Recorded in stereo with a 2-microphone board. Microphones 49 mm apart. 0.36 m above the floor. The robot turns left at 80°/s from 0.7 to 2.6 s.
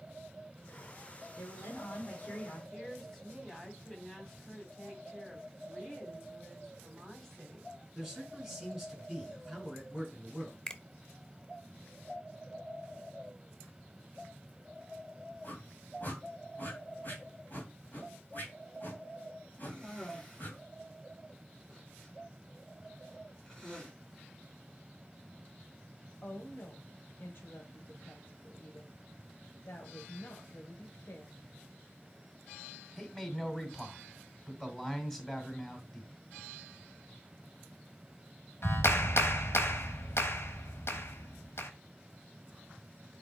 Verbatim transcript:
They were led on by curiosity. It appears to me I shouldn't ask her to take care of Rian's wish for my sake. There certainly seems to be a power at work in the world. Oh no, interrupted the practical Edith. That would not really be fair. Kate made no reply, with the lines about her mouth deep.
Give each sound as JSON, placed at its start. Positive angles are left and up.
{"t": 1.4, "sound": "a woman speaking", "azimuth_deg": 110, "distance_m": 3.5}
{"t": 2.7, "sound": "a woman speaking", "side_deg": 10, "distance_m": 3.0}
{"t": 8.0, "sound": "a man speaking", "side_deg": -5, "distance_m": 4.5}
{"t": 10.7, "sound": "a finger snap", "side_deg": 15, "distance_m": 0.7}
{"t": 15.4, "sound": "a whoosh", "side_deg": 40, "distance_m": 2.5}
{"t": 19.7, "sound": "a cough", "side_deg": 10, "distance_m": 6.0}
{"t": 26.2, "sound": "a woman speaking", "side_deg": 60, "distance_m": 1.6}
{"t": 33.0, "sound": "a man speaking", "side_deg": 10, "distance_m": 2.5}
{"t": 38.6, "sound": "a clap", "side_deg": 60, "distance_m": 1.3}